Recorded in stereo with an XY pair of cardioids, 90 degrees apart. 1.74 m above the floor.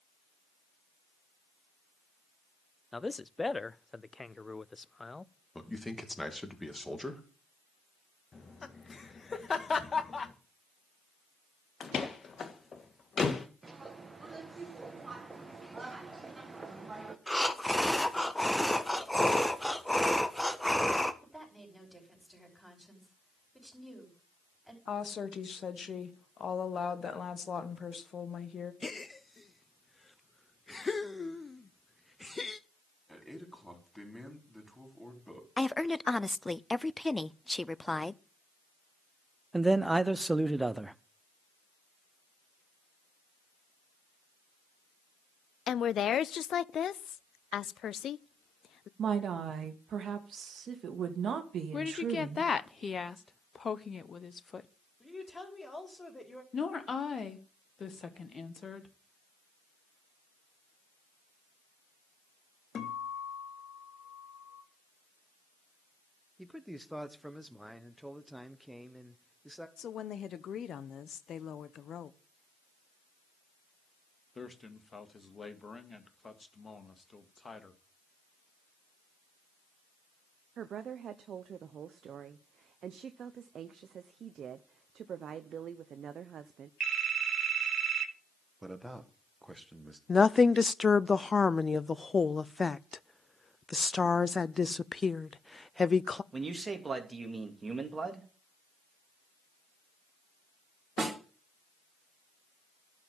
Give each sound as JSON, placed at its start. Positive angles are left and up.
{"t": 2.9, "sound": "a man speaking", "azimuth_deg": 20, "distance_m": 0.7}
{"t": 5.5, "sound": "a man speaking", "azimuth_deg": 10, "distance_m": 2.5}
{"t": 8.3, "sound": "laughter", "azimuth_deg": 40, "distance_m": 1.8}
{"t": 11.8, "sound": "a door slam", "azimuth_deg": 50, "distance_m": 1.6}
{"t": 13.6, "sound": "a bird", "azimuth_deg": -35, "distance_m": 1.8}
{"t": 17.3, "sound": "breathing", "azimuth_deg": 10, "distance_m": 1.5}
{"t": 21.2, "sound": "a woman speaking", "azimuth_deg": 0, "distance_m": 5.5}
{"t": 24.9, "sound": "a woman speaking", "azimuth_deg": 50, "distance_m": 1.5}
{"t": 28.8, "sound": "a gasp", "azimuth_deg": 35, "distance_m": 0.9}
{"t": 33.1, "sound": "a man speaking", "azimuth_deg": 5, "distance_m": 5.0}
{"t": 35.6, "sound": "a woman speaking", "azimuth_deg": 20, "distance_m": 0.5}
{"t": 39.5, "sound": "a man speaking", "azimuth_deg": -20, "distance_m": 0.8}
{"t": 45.7, "sound": "a woman speaking", "azimuth_deg": 65, "distance_m": 0.5}
{"t": 49.0, "sound": "a woman speaking", "azimuth_deg": -65, "distance_m": 2.0}
{"t": 51.7, "sound": "a woman speaking", "azimuth_deg": 45, "distance_m": 1.0}
{"t": 55.0, "sound": "a woman speaking", "azimuth_deg": 25, "distance_m": 4.0}
{"t": 56.5, "sound": "a woman speaking", "azimuth_deg": 45, "distance_m": 1.9}
{"t": 62.8, "sound": "a guitar", "azimuth_deg": 60, "distance_m": 2.5}
{"t": 66.4, "sound": "a man speaking", "azimuth_deg": -5, "distance_m": 1.3}
{"t": 69.8, "sound": "a woman speaking", "azimuth_deg": 65, "distance_m": 1.0}
{"t": 74.3, "sound": "a man speaking", "azimuth_deg": 40, "distance_m": 1.9}
{"t": 80.6, "sound": "a woman speaking", "azimuth_deg": -65, "distance_m": 0.8}
{"t": 86.8, "sound": "a phone ringing", "azimuth_deg": -55, "distance_m": 2.5}
{"t": 88.6, "sound": "a man speaking", "azimuth_deg": -15, "distance_m": 1.9}
{"t": 90.1, "sound": "a woman speaking", "azimuth_deg": 35, "distance_m": 0.6}
{"t": 96.3, "sound": "a man speaking", "azimuth_deg": -35, "distance_m": 2.5}
{"t": 101.0, "sound": "a snare drum", "azimuth_deg": -40, "distance_m": 4.0}